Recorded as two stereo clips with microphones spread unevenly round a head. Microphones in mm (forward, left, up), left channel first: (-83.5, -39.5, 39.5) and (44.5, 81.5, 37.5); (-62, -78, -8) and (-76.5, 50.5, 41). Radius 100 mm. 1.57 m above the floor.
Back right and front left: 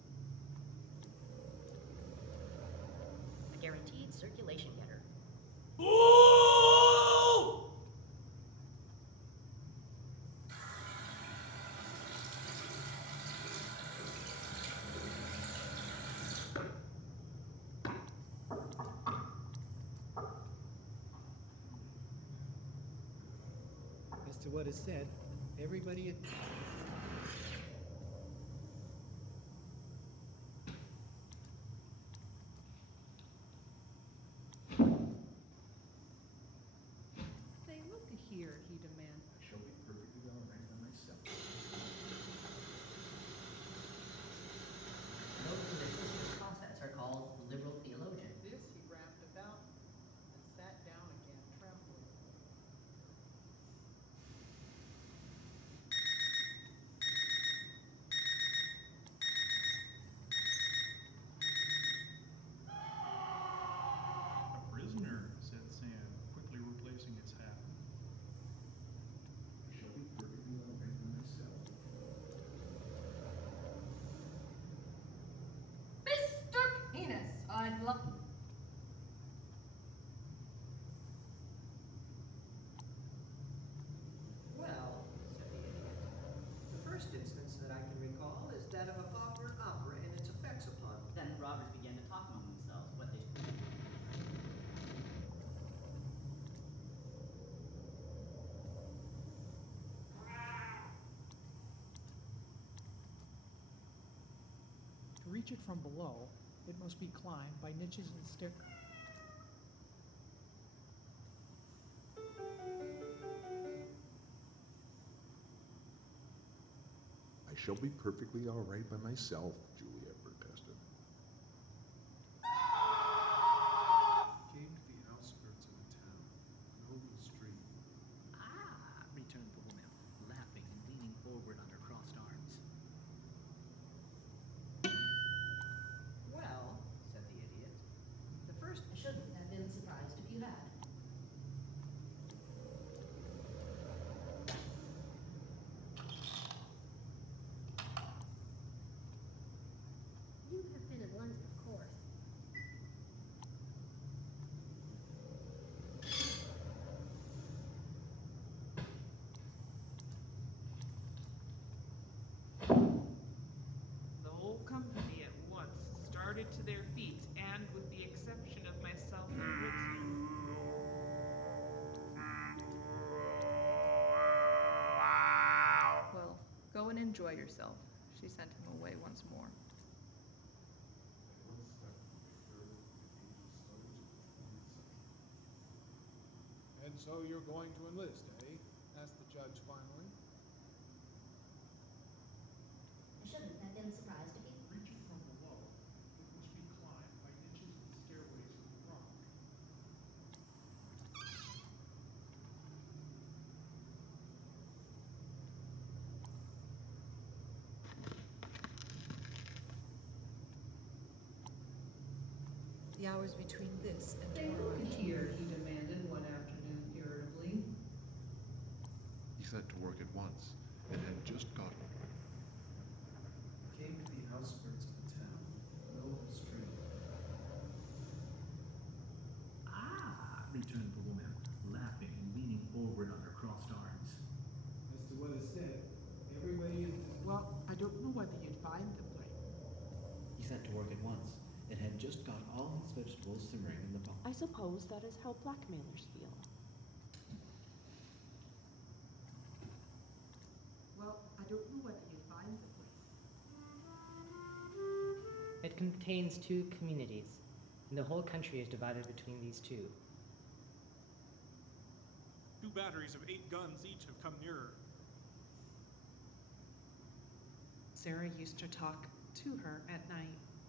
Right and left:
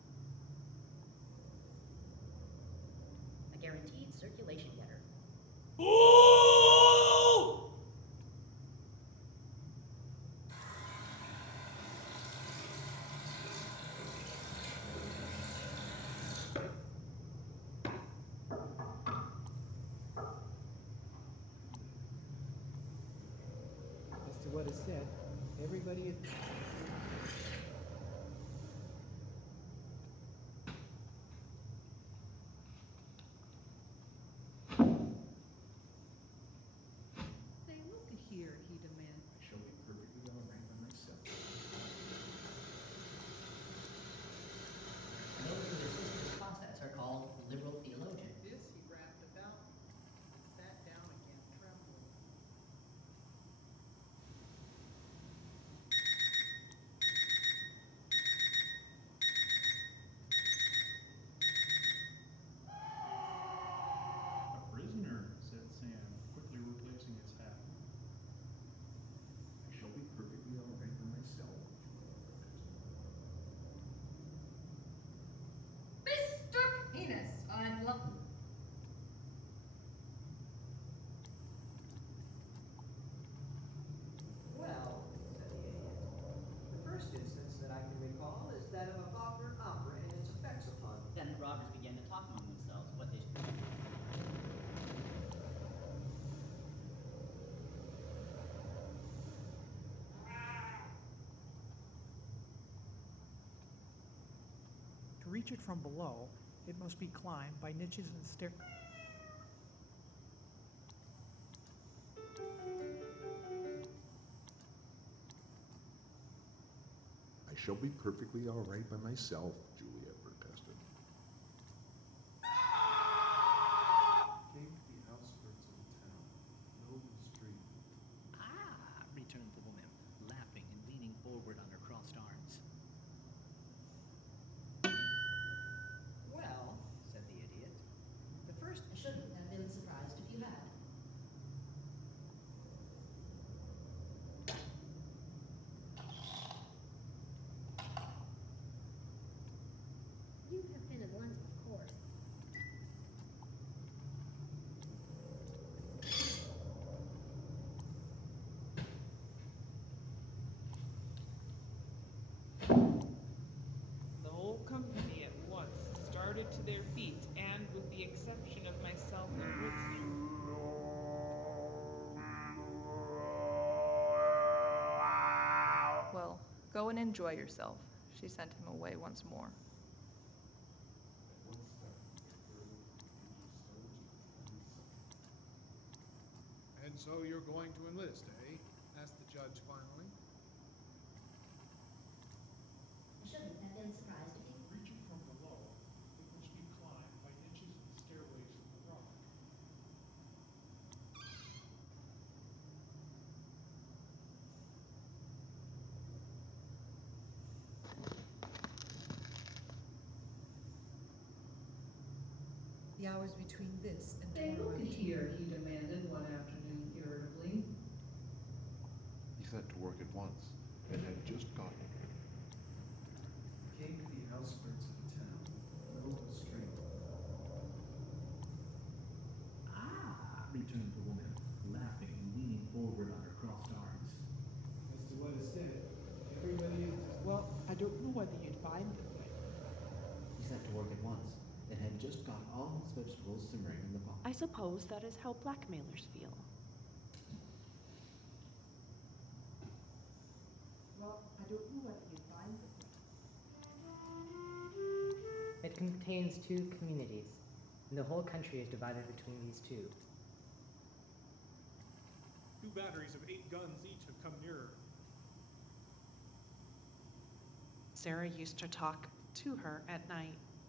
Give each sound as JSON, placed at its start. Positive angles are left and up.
{"t": 3.5, "sound": "a woman speaking", "azimuth_deg": 50, "distance_m": 1.2}
{"t": 5.8, "sound": "a scream", "azimuth_deg": -115, "distance_m": 1.4}
{"t": 10.5, "sound": "a running tap", "azimuth_deg": -5, "distance_m": 3.5}
{"t": 16.6, "sound": "chopping", "azimuth_deg": -130, "distance_m": 4.0}
{"t": 18.5, "sound": "knocking", "azimuth_deg": -60, "distance_m": 9.0}
{"t": 24.2, "sound": "a man speaking", "azimuth_deg": 0, "distance_m": 0.6}
{"t": 26.2, "sound": "a whoosh", "azimuth_deg": -40, "distance_m": 3.0}
{"t": 30.7, "sound": "a whoosh", "azimuth_deg": -170, "distance_m": 2.5}
{"t": 37.7, "sound": "a woman speaking", "azimuth_deg": -40, "distance_m": 1.3}
{"t": 39.3, "sound": "a man speaking", "azimuth_deg": -85, "distance_m": 4.0}
{"t": 41.2, "sound": "boiling", "azimuth_deg": -40, "distance_m": 3.5}
{"t": 45.4, "sound": "a man speaking", "azimuth_deg": -95, "distance_m": 9.0}
{"t": 48.4, "sound": "a woman speaking", "azimuth_deg": -50, "distance_m": 2.5}
{"t": 54.1, "sound": "ticking", "azimuth_deg": -5, "distance_m": 4.5}
{"t": 55.9, "sound": "an alarm", "azimuth_deg": -120, "distance_m": 5.0}
{"t": 62.7, "sound": "a scream", "azimuth_deg": 25, "distance_m": 4.0}
{"t": 64.5, "sound": "a man speaking", "azimuth_deg": 40, "distance_m": 1.9}
{"t": 69.6, "sound": "a man speaking", "azimuth_deg": -160, "distance_m": 4.0}
{"t": 76.1, "sound": "a shout", "azimuth_deg": -50, "distance_m": 2.5}
{"t": 78.0, "sound": "a cupboard door", "azimuth_deg": 15, "distance_m": 3.5}
{"t": 84.5, "sound": "a man speaking", "azimuth_deg": -5, "distance_m": 4.0}
{"t": 91.2, "sound": "a man speaking", "azimuth_deg": -120, "distance_m": 4.5}
{"t": 93.3, "sound": "an explosion", "azimuth_deg": -165, "distance_m": 1.1}
{"t": 100.1, "sound": "a cat meowing", "azimuth_deg": -35, "distance_m": 9.0}
{"t": 105.2, "sound": "a man speaking", "azimuth_deg": 180, "distance_m": 0.5}
{"t": 108.6, "sound": "a cat meowing", "azimuth_deg": -140, "distance_m": 3.0}
{"t": 112.2, "sound": "a piano", "azimuth_deg": -45, "distance_m": 1.7}
{"t": 117.5, "sound": "a man speaking", "azimuth_deg": 110, "distance_m": 0.6}
{"t": 122.4, "sound": "a scream", "azimuth_deg": -65, "distance_m": 1.1}
{"t": 124.3, "sound": "a man speaking", "azimuth_deg": 15, "distance_m": 1.8}
{"t": 128.3, "sound": "a man speaking", "azimuth_deg": -110, "distance_m": 0.7}
{"t": 134.8, "sound": "a guitar", "azimuth_deg": 180, "distance_m": 0.9}
{"t": 136.3, "sound": "a man speaking", "azimuth_deg": -95, "distance_m": 1.9}
{"t": 138.9, "sound": "a woman speaking", "azimuth_deg": -85, "distance_m": 8.0}
{"t": 144.5, "sound": "a drawer", "azimuth_deg": -100, "distance_m": 6.0}
{"t": 146.0, "sound": "a squeak", "azimuth_deg": 30, "distance_m": 2.0}
{"t": 150.4, "sound": "a woman speaking", "azimuth_deg": -105, "distance_m": 2.0}
{"t": 152.5, "sound": "a chime", "azimuth_deg": -80, "distance_m": 8.5}
{"t": 156.0, "sound": "dishes clattering", "azimuth_deg": -95, "distance_m": 2.5}
{"t": 158.8, "sound": "a whoosh", "azimuth_deg": -55, "distance_m": 2.0}
{"t": 164.2, "sound": "a woman speaking", "azimuth_deg": -130, "distance_m": 1.0}
{"t": 169.3, "sound": "singing", "azimuth_deg": 15, "distance_m": 1.1}
{"t": 176.1, "sound": "a woman speaking", "azimuth_deg": -170, "distance_m": 0.7}
{"t": 181.3, "sound": "a man speaking", "azimuth_deg": -110, "distance_m": 8.0}
{"t": 186.8, "sound": "a man speaking", "azimuth_deg": -75, "distance_m": 0.8}
{"t": 193.2, "sound": "a woman speaking", "azimuth_deg": -35, "distance_m": 6.5}
{"t": 194.6, "sound": "a man speaking", "azimuth_deg": -115, "distance_m": 3.5}
{"t": 201.1, "sound": "a cupboard door", "azimuth_deg": 30, "distance_m": 1.0}
{"t": 207.8, "sound": "tearing paper", "azimuth_deg": -155, "distance_m": 0.7}
{"t": 213.0, "sound": "a woman speaking", "azimuth_deg": 65, "distance_m": 0.9}
{"t": 214.3, "sound": "a woman speaking", "azimuth_deg": -20, "distance_m": 7.5}
{"t": 219.4, "sound": "a man speaking", "azimuth_deg": 10, "distance_m": 0.8}
{"t": 220.8, "sound": "a crack", "azimuth_deg": -45, "distance_m": 0.6}
{"t": 223.6, "sound": "a man speaking", "azimuth_deg": -30, "distance_m": 7.0}
{"t": 229.7, "sound": "a man speaking", "azimuth_deg": 45, "distance_m": 1.9}
{"t": 234.9, "sound": "a man speaking", "azimuth_deg": -100, "distance_m": 3.5}
{"t": 237.2, "sound": "a woman speaking", "azimuth_deg": -120, "distance_m": 1.3}
{"t": 240.4, "sound": "a man speaking", "azimuth_deg": -15, "distance_m": 2.5}
{"t": 244.2, "sound": "a woman speaking", "azimuth_deg": 160, "distance_m": 0.7}
{"t": 247.1, "sound": "a splash", "azimuth_deg": -10, "distance_m": 4.5}
{"t": 250.9, "sound": "a woman speaking", "azimuth_deg": 35, "distance_m": 3.0}
{"t": 253.5, "sound": "a flute", "azimuth_deg": -120, "distance_m": 1.5}
{"t": 255.6, "sound": "a man speaking", "azimuth_deg": -10, "distance_m": 0.6}
{"t": 262.6, "sound": "a man speaking", "azimuth_deg": 50, "distance_m": 0.8}
{"t": 268.0, "sound": "a woman speaking", "azimuth_deg": -175, "distance_m": 1.1}